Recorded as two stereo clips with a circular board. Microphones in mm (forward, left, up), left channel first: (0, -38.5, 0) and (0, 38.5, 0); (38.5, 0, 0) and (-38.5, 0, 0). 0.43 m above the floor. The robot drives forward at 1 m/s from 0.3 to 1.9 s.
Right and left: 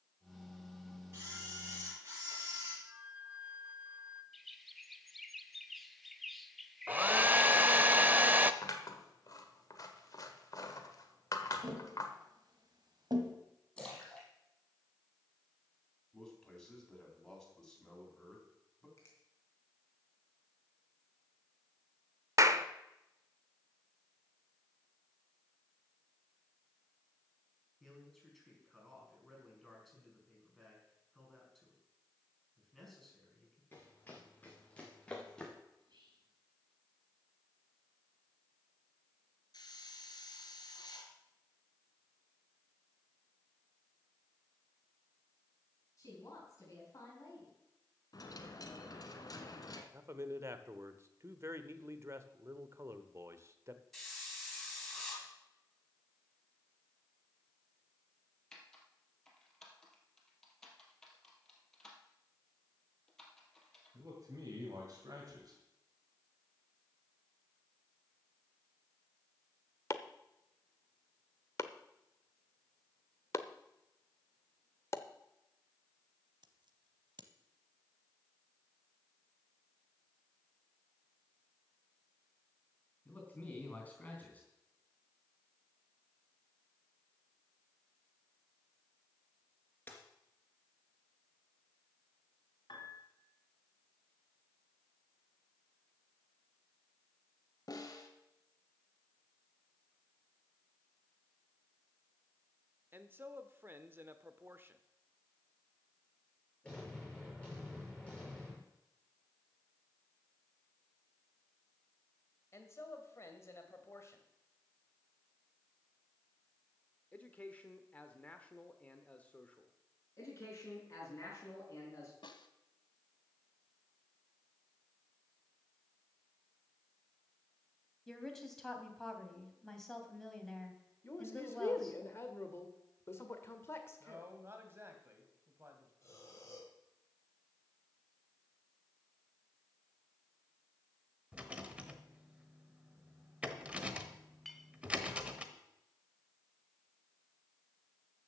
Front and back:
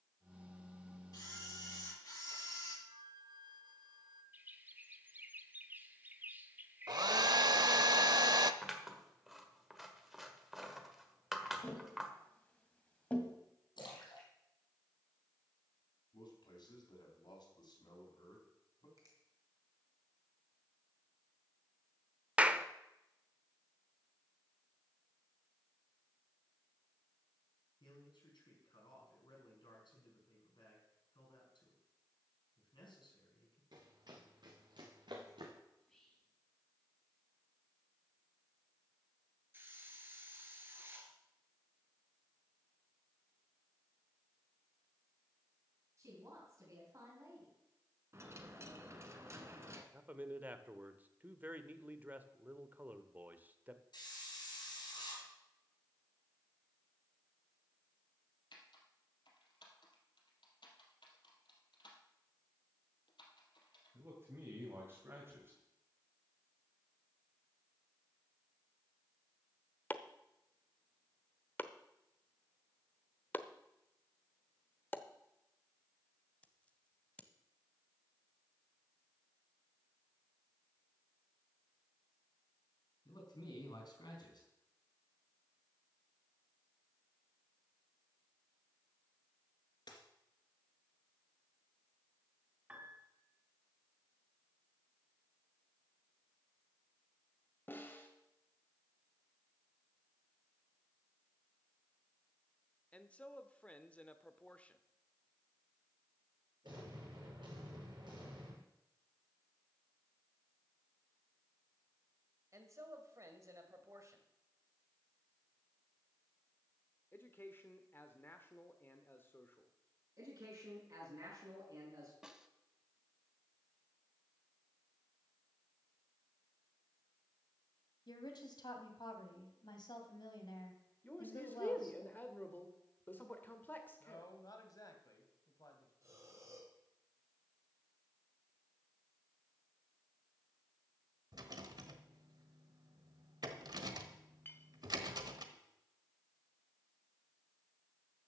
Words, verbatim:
Most places that have lost the smell of earth. Okay. Feeling its retreat cut off, it readily darts into the paper bag held out to it. If necessary, it can Half a minute afterwards, two very neatly dressed little colored boys stepped. They look to me like scratches. They look to me like scratches. And so of friends in a proportion. And so of friends in a proportion. Education as national and as social. Education as national and as Your riches taught me poverty, myself a millionaire. Yours and is really an admirable, but somewhat complex character. No, not exactly, replied the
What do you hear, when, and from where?
1.1 s a camera shutter: 35° left, 6.5 m; by 2.8 s 40° left, 6 m
2.9 s a flute: 165° left, 0.9 m
4.3 s a bird: straight behind, 0.7 m
6.9 s a hair dryer: 155° left, 0.6 m
8.6 s scissors: 95° right, 1.4 m
11.6 s tapping: 75° left, 1.9 m
13.8 s a splash: 10° right, 4.5 m
16.1 s a man speaking: 5° right, 4 m
19.0 s a finger snap: 140° right, 3.5 m
22.4 s a clap: 110° left, 0.8 m
27.8 s a man speaking: straight ahead, 6 m
33.7 s running footsteps: 155° right, 4.5 m; by 35.5 s 175° right, 3 m
35.8 s whispering: 85° left, 3.5 m
39.5 s a hiss: 115° right, 1.8 m
46.0 s a woman speaking: 130° right, 5.5 m
48.1 s a dropped coin: 125° right, 1.5 m
49.9 s a man speaking: 120° left, 1.0 m
53.9 s a hiss: 5° right, 4 m
58.5 s typing on a keyboard: 5° right, 2.5 m
63.9 s a man speaking: 125° left, 2.5 m
69.9 s chopping: 55° right, 0.8 m
76.4 s scissors: 75° left, 0.9 m
83.0 s a man speaking: 20° right, 4 m
89.9 s a dropped coin: 20° right, 2.5 m
92.7 s a piano: 110° right, 3 m
97.7 s a snare drum: 60° right, 1.6 m
102.9 s a man speaking: 60° left, 0.8 m
106.6 s an explosion: 165° right, 6.5 m
112.5 s a man speaking: 140° right, 2 m
117.1 s a man speaking: 35° right, 1.0 m
120.2 s a man speaking: 140° right, 5 m
122.2 s a snare drum: 100° right, 1.0 m
128.1 s a woman speaking: 5° right, 2.5 m
131.0 s a man speaking: 55° right, 1.6 m
134.0 s a man speaking: 35° left, 2 m
136.0 s breathing: 135° right, 2.5 m
141.3 s a rattle: 160° left, 1.2 m
144.4 s a clink: 5° right, 0.7 m